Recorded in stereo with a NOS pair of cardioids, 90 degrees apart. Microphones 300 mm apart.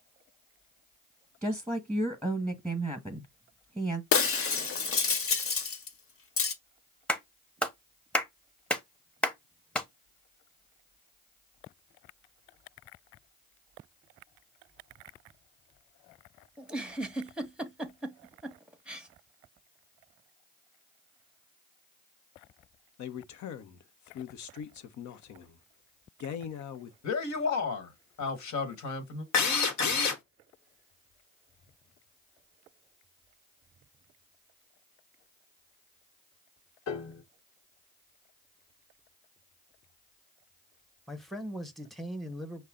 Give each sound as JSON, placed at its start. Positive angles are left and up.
{"t": 1.4, "sound": "a woman speaking", "azimuth_deg": 0, "distance_m": 1.3}
{"t": 4.1, "sound": "breaking glass", "azimuth_deg": 50, "distance_m": 1.3}
{"t": 7.1, "sound": "a clap", "azimuth_deg": 5, "distance_m": 1.1}
{"t": 16.6, "sound": "a giggle", "azimuth_deg": -5, "distance_m": 1.0}
{"t": 23.0, "sound": "a man speaking", "azimuth_deg": 70, "distance_m": 1.0}
{"t": 27.0, "sound": "a man speaking", "azimuth_deg": 65, "distance_m": 1.7}
{"t": 29.3, "sound": "a drill", "azimuth_deg": 70, "distance_m": 1.4}
{"t": 36.9, "sound": "a piano", "azimuth_deg": 60, "distance_m": 1.4}
{"t": 41.1, "sound": "a man speaking", "azimuth_deg": 0, "distance_m": 1.2}